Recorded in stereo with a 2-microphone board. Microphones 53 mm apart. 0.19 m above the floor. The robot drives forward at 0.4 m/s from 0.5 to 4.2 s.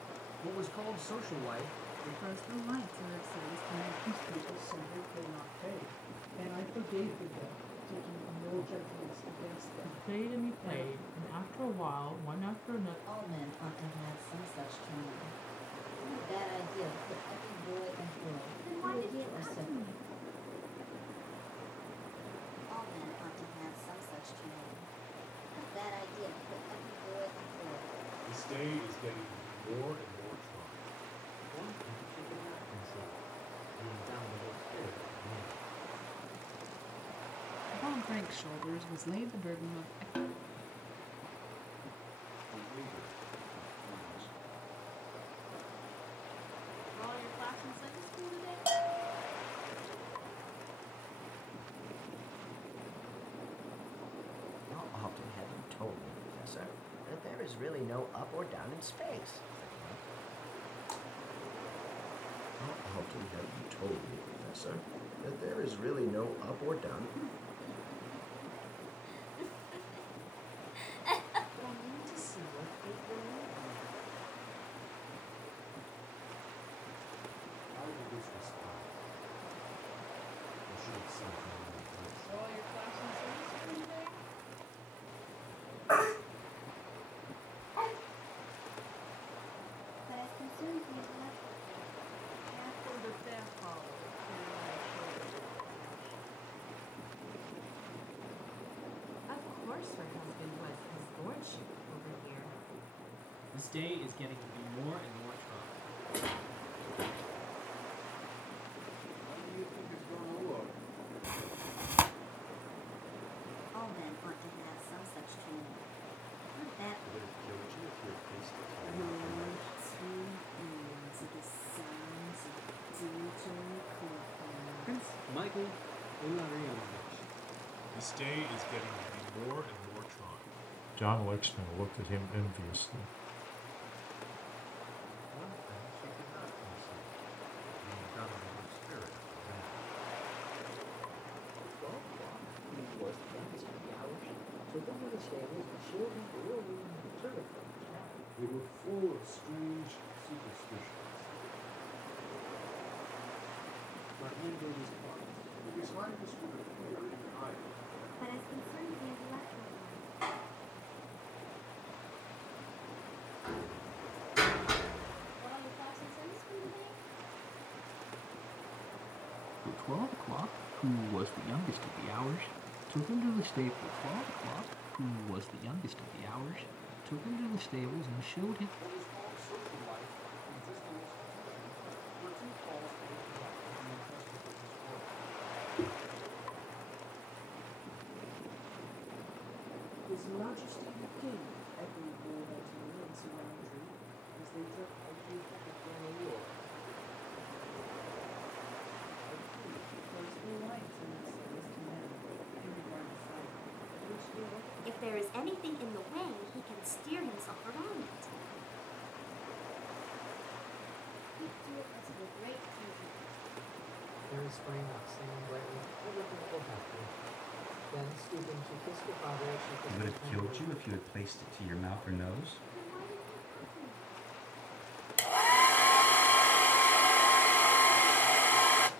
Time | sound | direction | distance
0.4 | a man speaking | 15° left (ahead or behind) | 1.9 m
2.2 | a woman speaking | 50° right (ahead or behind) | 1.9 m
4.0 | a woman speaking | 10° right (ahead or behind) | 4.5 m
9.8 | a woman speaking | 25° left (ahead or behind) | 1.1 m
13.1 | a woman speaking | 20° left (ahead or behind) | 5.5 m
18.6 | a woman speaking | 30° right (ahead or behind) | 1.2 m
22.7 | a woman speaking | 5° left (ahead or behind) | 6.5 m
28.2 | a man speaking | 5° left (ahead or behind) | 5 m
31.5 | a man speaking | 70° left (ahead or behind) | 3.5 m
37.7 | a woman speaking | 5° left (ahead or behind) | 1.3 m
40.1 | a snare drum | 25° left (ahead or behind) | 1.5 m
42.5 | a man speaking | 15° right (ahead or behind) | 5.5 m
47.0 | a woman speaking | 35° left (ahead or behind) | 1.8 m
48.7 | a bell | 30° right (ahead or behind) | 5.5 m
54.7 | a man speaking | 20° left (ahead or behind) | 1.2 m
60.9 | a splash | 65° left (ahead or behind) | 6 m
62.6 | a man speaking | 10° right (ahead or behind) | 1.8 m
67.2 | a giggle | 15° left (ahead or behind) | 1.3 m
71.6 | a woman speaking | centre (ahead or behind) | 4.5 m
77.7 | a man speaking | 25° left (ahead or behind) | 5 m
82.3 | a woman speaking | 10° right (ahead or behind) | 3 m
85.9 | a baby crying | 70° left (ahead or behind) | 6.5 m
90.1 | a woman speaking | 75° left (ahead or behind) | 4.5 m
92.8 | a woman speaking | 25° left (ahead or behind) | 1.3 m
99.3 | a woman speaking | 45° left (ahead or behind) | 2 m
103.5 | a man speaking | 25° right (ahead or behind) | 2.5 m
106.0 | a rattle | 30° left (ahead or behind) | 4 m
109.2 | a man speaking | 60° left (ahead or behind) | 3.5 m
111.2 | tearing paper | 35° right (ahead or behind) | 0.8 m
113.7 | a woman speaking | 40° left (ahead or behind) | 1.8 m
117.0 | a man speaking | 15° left (ahead or behind) | 2.5 m
118.8 | a woman speaking | 50° left (ahead or behind) | 2 m
124.9 | a man speaking | 30° left (ahead or behind) | 2.5 m
127.9 | a man speaking | centre (ahead or behind) | 1.7 m
131.0 | a man speaking | 30° left (ahead or behind) | 1.1 m
135.3 | a man speaking | 40° left (ahead or behind) | 2.5 m
141.6 | a man speaking | 10° left (ahead or behind) | 6.5 m
148.4 | a man speaking | 35° left (ahead or behind) | 4.5 m
154.2 | a man speaking | 65° left (ahead or behind) | 3.5 m
155.7 | a man speaking | 35° left (ahead or behind) | 6 m
158.2 | a woman speaking | 35° left (ahead or behind) | 1.7 m
160.2 | a door slam | 10° left (ahead or behind) | 7 m
165.4 | a woman speaking | 55° left (ahead or behind) | 4.5 m
169.7 | a man speaking | 25° right (ahead or behind) | 1.2 m
173.8 | a man speaking | centre (ahead or behind) | 1.1 m
178.8 | a man speaking | 15° right (ahead or behind) | 6 m
185.8 | knocking | 75° left (ahead or behind) | 5.5 m
190.1 | a woman speaking | 55° left (ahead or behind) | 5 m
195.0 | a man speaking | 15° left (ahead or behind) | 5.5 m
200.1 | a woman speaking | 30° left (ahead or behind) | 4.5 m
204.8 | a woman speaking | 10° left (ahead or behind) | 2 m
211.4 | a woman speaking | 65° left (ahead or behind) | 3 m
214.3 | a man speaking | 15° left (ahead or behind) | 8 m
219.9 | a man speaking | 40° left (ahead or behind) | 2.5 m
222.7 | a woman speaking | 15° left (ahead or behind) | 2 m
225.2 | a hair dryer | 35° left (ahead or behind) | 0.8 m